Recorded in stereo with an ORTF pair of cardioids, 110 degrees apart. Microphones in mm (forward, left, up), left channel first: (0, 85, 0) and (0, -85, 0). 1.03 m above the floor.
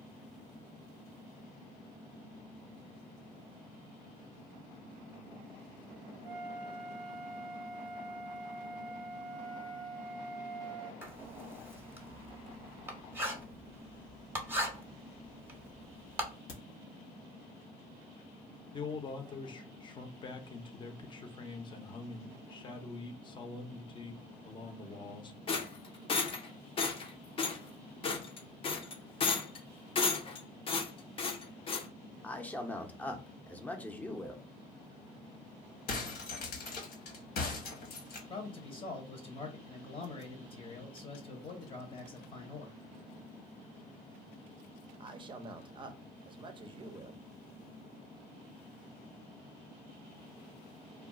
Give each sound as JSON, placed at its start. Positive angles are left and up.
{"t": 6.2, "sound": "a flute", "azimuth_deg": -30, "distance_m": 0.6}
{"t": 11.0, "sound": "writing", "azimuth_deg": -15, "distance_m": 0.8}
{"t": 16.5, "sound": "a crack", "azimuth_deg": 65, "distance_m": 1.1}
{"t": 18.7, "sound": "a man speaking", "azimuth_deg": 30, "distance_m": 0.7}
{"t": 25.5, "sound": "a rattle", "azimuth_deg": 35, "distance_m": 0.6}
{"t": 32.2, "sound": "a man speaking", "azimuth_deg": 10, "distance_m": 0.6}
{"t": 35.9, "sound": "breaking glass", "azimuth_deg": 65, "distance_m": 1.1}
{"t": 38.3, "sound": "a man speaking", "azimuth_deg": 35, "distance_m": 0.8}
{"t": 45.0, "sound": "a man speaking", "azimuth_deg": -30, "distance_m": 0.6}